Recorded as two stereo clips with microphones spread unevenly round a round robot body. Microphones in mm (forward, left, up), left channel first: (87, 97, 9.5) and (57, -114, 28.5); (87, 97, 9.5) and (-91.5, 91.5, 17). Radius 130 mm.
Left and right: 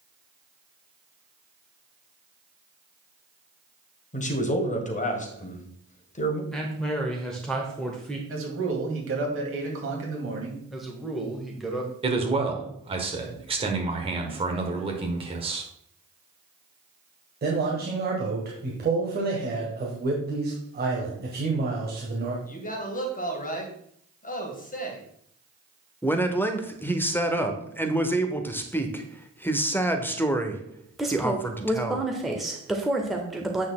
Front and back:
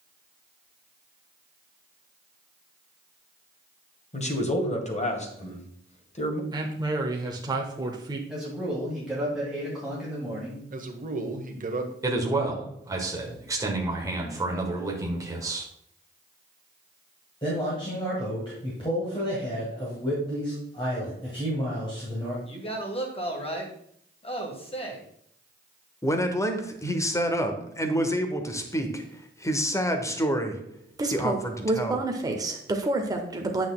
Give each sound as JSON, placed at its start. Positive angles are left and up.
{"t": 4.1, "sound": "a man speaking", "azimuth_deg": 40, "distance_m": 2.0}
{"t": 6.5, "sound": "a man speaking", "azimuth_deg": 150, "distance_m": 1.1}
{"t": 8.3, "sound": "a man speaking", "azimuth_deg": -90, "distance_m": 3.0}
{"t": 10.7, "sound": "a man speaking", "azimuth_deg": 170, "distance_m": 1.4}
{"t": 12.0, "sound": "a man speaking", "azimuth_deg": -130, "distance_m": 1.5}
{"t": 17.4, "sound": "a man speaking", "azimuth_deg": -60, "distance_m": 1.9}
{"t": 22.4, "sound": "a man speaking", "azimuth_deg": 50, "distance_m": 2.5}
{"t": 26.0, "sound": "a man speaking", "azimuth_deg": 35, "distance_m": 1.0}
{"t": 31.0, "sound": "a woman speaking", "azimuth_deg": 160, "distance_m": 1.0}